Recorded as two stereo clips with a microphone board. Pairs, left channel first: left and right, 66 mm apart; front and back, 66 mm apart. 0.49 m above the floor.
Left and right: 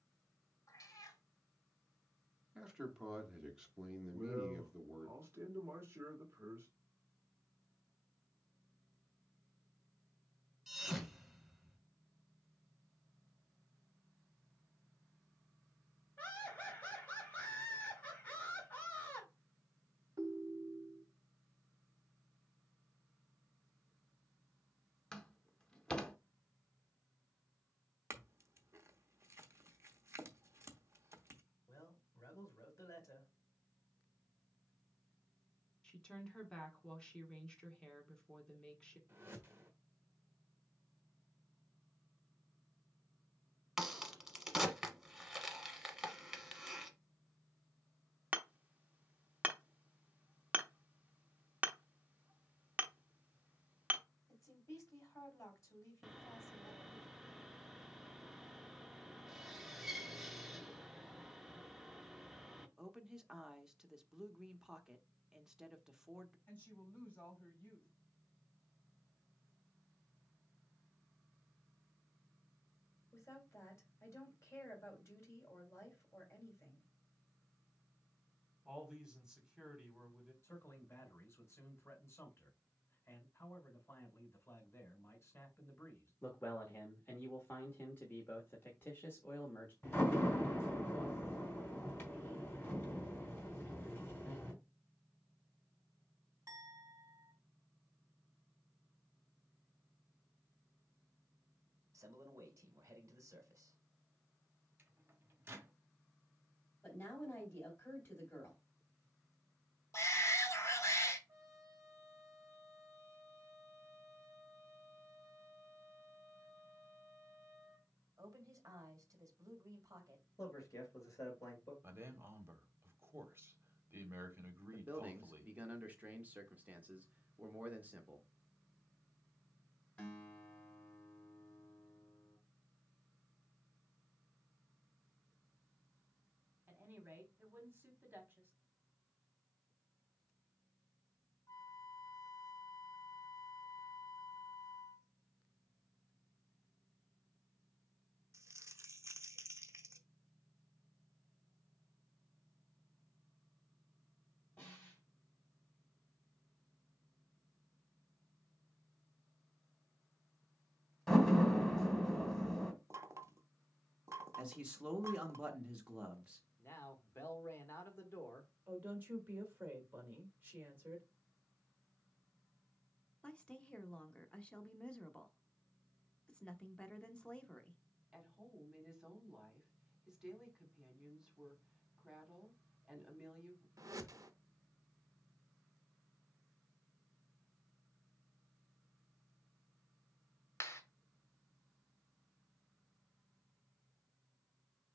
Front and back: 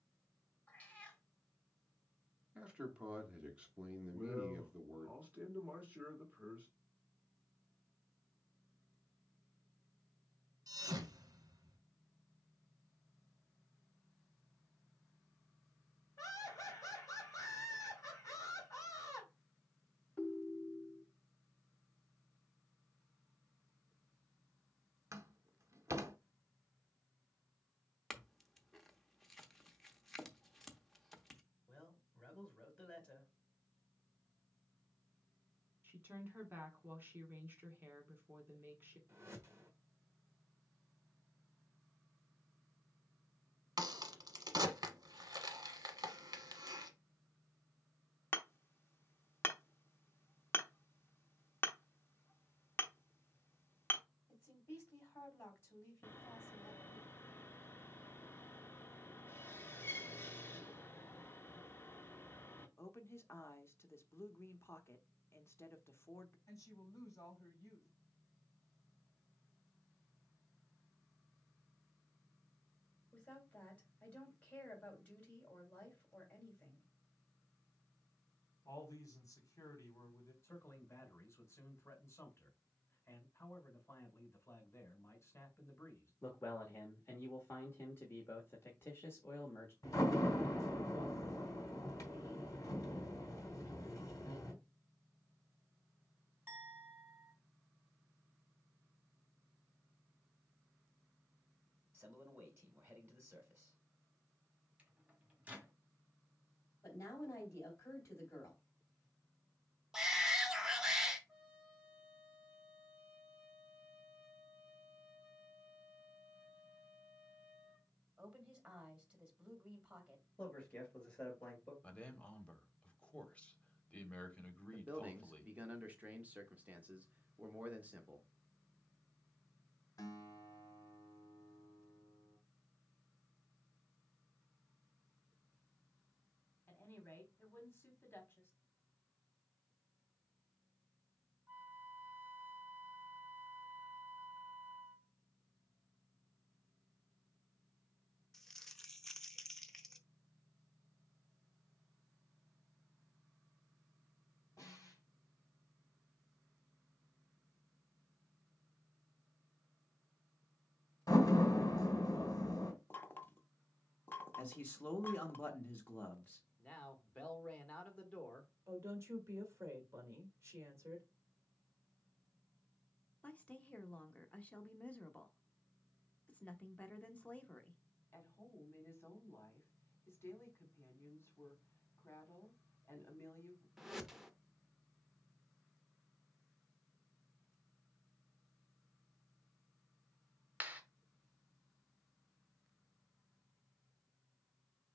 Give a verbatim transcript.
After Pod had explained the well, meaning of the word, I'll stand to my share of the purse. Well, Ruggles wrote the letter. She turned her back while she arranged her hair before the makeshift. It seemed beastly hard luck to leave you fastened that quick. Open his eyes to this blue-green pocket instead of to Ford, and she will lose all her youth. Without that, I don't care about duty or life or anything. All these insecurity were with it. Circling batteries would soon threaten Sumter, and however defiantly the flag there might snap in the breeze. Look well at him, and you will find him to be both the fictitious oil merchant. Assemble an away team. We're heading to the surface. But now an idea occurred to the girl. Open his eyes to this blue-green pocket. Clover's gift was a set of blank books. Madame Amber, of course. The American agreed the buildings, thoughtfully. Begun under strange circumstances, were more than simple. At any rate, it wouldn't suit the Duchess. As he slowly unbuttoned his gloves. Now, Belle ran out of the door. Oh, don't you be afraid, Bunny, she answered. If I stay here longer, I shall be miserable. It's nothing better than slavery. At home, in his own life, his daily companions were Cradle and Amelia.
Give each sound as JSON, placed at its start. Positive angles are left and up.
{"t": 0.7, "sound": "a cat meowing", "azimuth_deg": 70, "distance_m": 1.1}
{"t": 2.5, "sound": "a man speaking", "azimuth_deg": -150, "distance_m": 1.1}
{"t": 4.1, "sound": "a man speaking", "azimuth_deg": -125, "distance_m": 1.6}
{"t": 10.7, "sound": "a thud", "azimuth_deg": -170, "distance_m": 1.0}
{"t": 16.2, "sound": "laughter", "azimuth_deg": 35, "distance_m": 3.5}
{"t": 20.2, "sound": "a ringtone", "azimuth_deg": -70, "distance_m": 0.6}
{"t": 25.1, "sound": "a door slam", "azimuth_deg": 165, "distance_m": 0.7}
{"t": 28.1, "sound": "a clink", "azimuth_deg": -85, "distance_m": 0.8}
{"t": 31.7, "sound": "a man speaking", "azimuth_deg": 65, "distance_m": 1.9}
{"t": 35.8, "sound": "a woman speaking", "azimuth_deg": 160, "distance_m": 1.4}
{"t": 39.1, "sound": "a whoosh", "azimuth_deg": -135, "distance_m": 1.4}
{"t": 43.8, "sound": "a crack", "azimuth_deg": -170, "distance_m": 1.0}
{"t": 48.3, "sound": "hammering", "azimuth_deg": -35, "distance_m": 0.7}
{"t": 54.3, "sound": "a woman speaking", "azimuth_deg": 55, "distance_m": 2.5}
{"t": 56.0, "sound": "sawing", "azimuth_deg": -5, "distance_m": 0.7}
{"t": 62.8, "sound": "a woman speaking", "azimuth_deg": -10, "distance_m": 0.8}
{"t": 66.5, "sound": "a woman speaking", "azimuth_deg": 40, "distance_m": 3.5}
{"t": 73.1, "sound": "a woman speaking", "azimuth_deg": 60, "distance_m": 2.0}
{"t": 78.7, "sound": "a man speaking", "azimuth_deg": 0, "distance_m": 1.4}
{"t": 80.4, "sound": "a man speaking", "azimuth_deg": 45, "distance_m": 3.0}
{"t": 86.2, "sound": "a man speaking", "azimuth_deg": 40, "distance_m": 1.1}
{"t": 89.8, "sound": "a door slam", "azimuth_deg": 35, "distance_m": 3.0}
{"t": 96.5, "sound": "a clink", "azimuth_deg": -120, "distance_m": 2.0}
{"t": 101.9, "sound": "a man speaking", "azimuth_deg": -125, "distance_m": 2.5}
{"t": 104.8, "sound": "a microwave", "azimuth_deg": -120, "distance_m": 1.3}
{"t": 106.8, "sound": "a woman speaking", "azimuth_deg": 45, "distance_m": 3.0}
{"t": 109.9, "sound": "a shout", "azimuth_deg": 105, "distance_m": 1.2}
{"t": 111.3, "sound": "a trumpet", "azimuth_deg": -120, "distance_m": 2.5}
{"t": 118.2, "sound": "a woman speaking", "azimuth_deg": -110, "distance_m": 2.0}
{"t": 120.4, "sound": "a man speaking", "azimuth_deg": 65, "distance_m": 3.0}
{"t": 121.8, "sound": "a man speaking", "azimuth_deg": -60, "distance_m": 1.3}
{"t": 124.7, "sound": "a man speaking", "azimuth_deg": -130, "distance_m": 1.0}
{"t": 130.0, "sound": "a guitar", "azimuth_deg": 25, "distance_m": 1.6}
{"t": 136.7, "sound": "a woman speaking", "azimuth_deg": -45, "distance_m": 1.3}
{"t": 141.5, "sound": "a flute", "azimuth_deg": 115, "distance_m": 0.5}
{"t": 148.3, "sound": "crumpling", "azimuth_deg": -80, "distance_m": 0.6}
{"t": 154.6, "sound": "a snare drum", "azimuth_deg": 40, "distance_m": 3.0}
{"t": 161.1, "sound": "a door slam", "azimuth_deg": 15, "distance_m": 1.6}
{"t": 162.9, "sound": "knocking", "azimuth_deg": -55, "distance_m": 0.6}
{"t": 164.4, "sound": "a man speaking", "azimuth_deg": -30, "distance_m": 0.8}
{"t": 166.6, "sound": "a man speaking", "azimuth_deg": 65, "distance_m": 1.1}
{"t": 168.7, "sound": "a woman speaking", "azimuth_deg": -140, "distance_m": 1.5}
{"t": 173.2, "sound": "a woman speaking", "azimuth_deg": 40, "distance_m": 0.8}
{"t": 178.1, "sound": "a woman speaking", "azimuth_deg": -10, "distance_m": 1.5}
{"t": 183.8, "sound": "a whoosh", "azimuth_deg": -95, "distance_m": 0.7}
{"t": 190.6, "sound": "a clap", "azimuth_deg": 120, "distance_m": 0.9}